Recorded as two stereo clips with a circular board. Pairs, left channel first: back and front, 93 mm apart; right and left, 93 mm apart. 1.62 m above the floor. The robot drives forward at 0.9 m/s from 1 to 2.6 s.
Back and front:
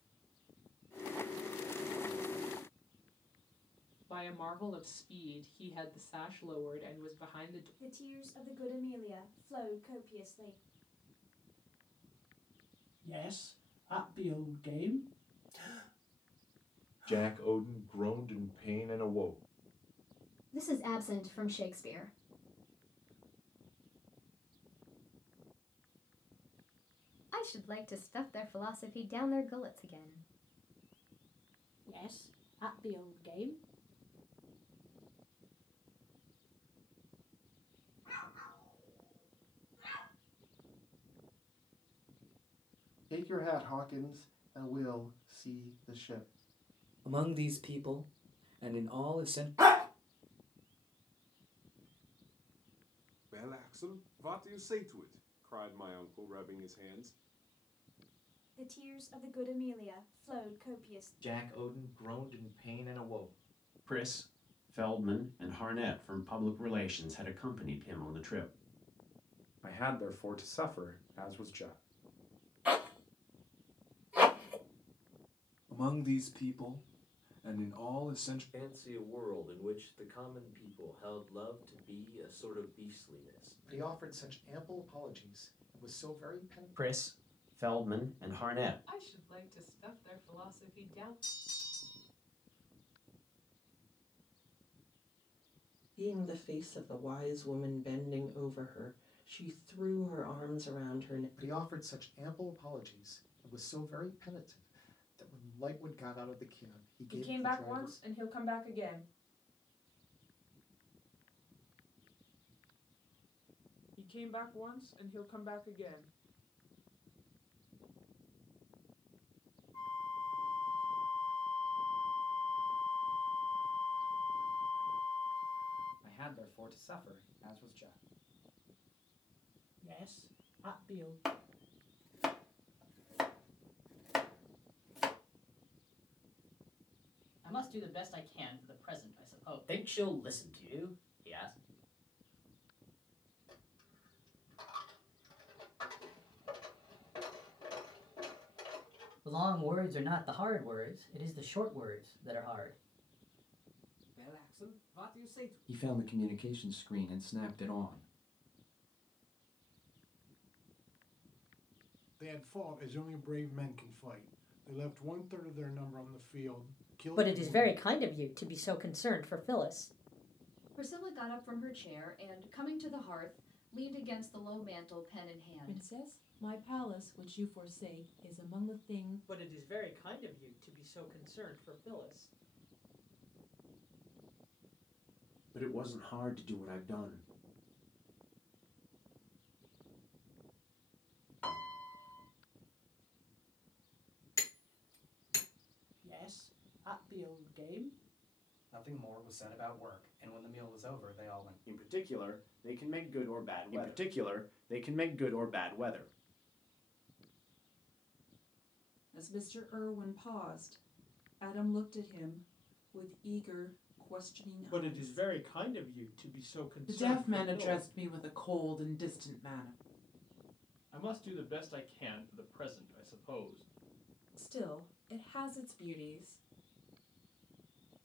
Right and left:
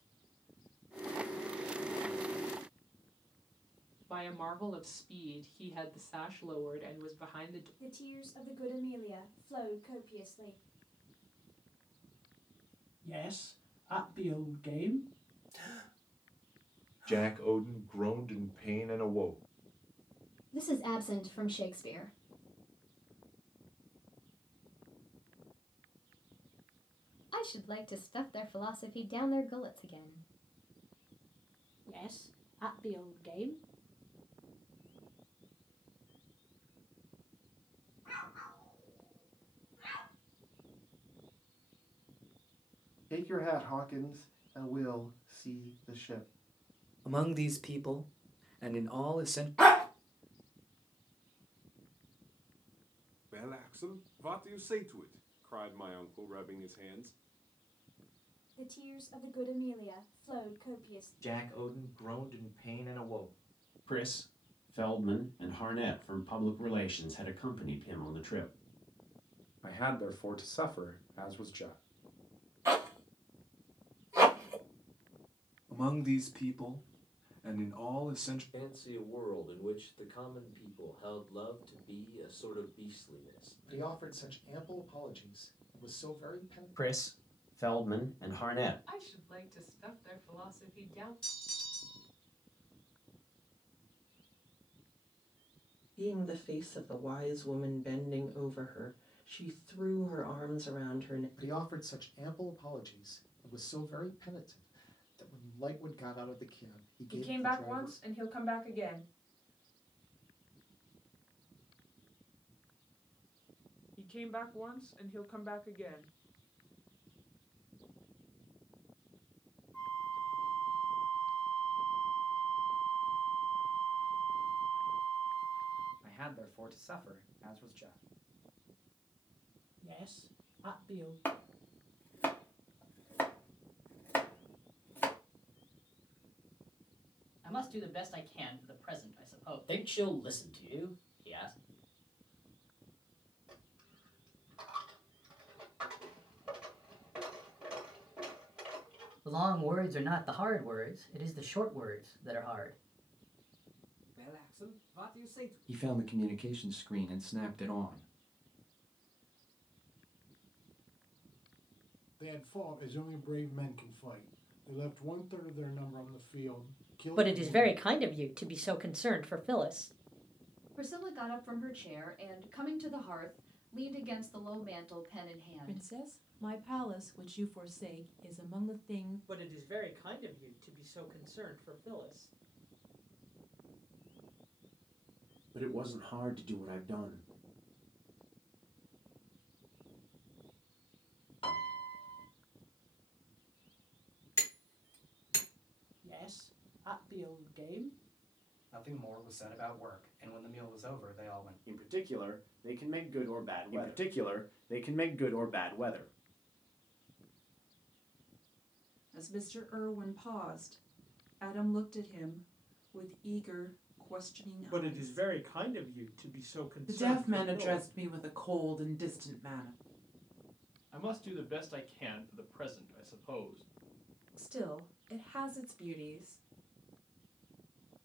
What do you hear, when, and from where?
4.1 s a woman speaking: straight behind, 1.4 m
7.8 s a woman speaking: 125° right, 1.1 m
13.0 s a woman speaking: 165° left, 1.9 m
15.5 s a gasp: 140° left, 1.8 m
17.1 s a man speaking: 175° right, 1.0 m
20.5 s a woman speaking: 125° right, 0.6 m
27.3 s a woman speaking: 115° right, 0.5 m
31.9 s a woman speaking: 165° right, 1.1 m
38.0 s an explosion: 170° right, 2 m
43.1 s a man speaking: 165° right, 1.2 m
47.0 s a man speaking: straight ahead, 0.6 m
49.6 s a dog barking: 10° right, 1.2 m
53.3 s a man speaking: 30° left, 0.6 m
58.6 s a woman speaking: 95° right, 0.9 m
61.2 s a man speaking: 145° right, 1.2 m
63.9 s a man speaking: 85° right, 1.0 m
69.6 s a man speaking: 125° right, 0.9 m
72.7 s a zipper: 65° left, 0.9 m
75.7 s a man speaking: 175° left, 1.6 m
78.5 s a man speaking: 110° right, 1.2 m
83.7 s a man speaking: 95° right, 1.1 m
86.8 s a man speaking: 50° right, 0.8 m
88.9 s a woman speaking: straight behind, 2 m
91.2 s a bell: 175° right, 2.5 m
96.0 s a woman speaking: 170° right, 1.7 m
101.4 s a man speaking: 130° right, 1.1 m
107.1 s a woman speaking: 175° right, 2 m
114.0 s a woman speaking: 170° right, 0.8 m
119.7 s a flute: 175° right, 1.7 m
126.0 s a man speaking: 170° left, 1.2 m
129.8 s a woman speaking: 75° left, 0.7 m
131.2 s chopping: 80° right, 0.6 m
137.4 s a man speaking: 175° right, 2 m
139.7 s a man speaking: 110° right, 1.3 m
143.5 s a dropped coin: 170° left, 2 m
149.2 s a man speaking: 25° left, 0.9 m
154.2 s a man speaking: 135° left, 1.9 m
155.7 s a man speaking: 170° left, 0.9 m
162.2 s a man speaking: 95° right, 0.8 m
167.2 s a woman speaking: 165° left, 0.5 m
170.8 s a woman speaking: 165° left, 1.5 m
175.7 s a woman speaking: 175° left, 0.9 m
179.3 s a woman speaking: 135° left, 1.1 m
185.5 s a man speaking: 120° left, 0.7 m
191.4 s a piano: 105° right, 1.2 m
194.4 s hammering: 140° right, 1.9 m
196.0 s a woman speaking: 45° left, 0.7 m
198.7 s a man speaking: 175° right, 2.0 m
201.7 s a man speaking: 135° left, 0.7 m
203.7 s a man speaking: 75° right, 0.6 m
209.1 s a woman speaking: 175° right, 1.3 m
214.7 s a woman speaking: 150° left, 0.8 m
216.9 s a woman speaking: 150° left, 0.7 m
220.9 s a man speaking: straight behind, 1.0 m
224.4 s a woman speaking: 165° left, 1.2 m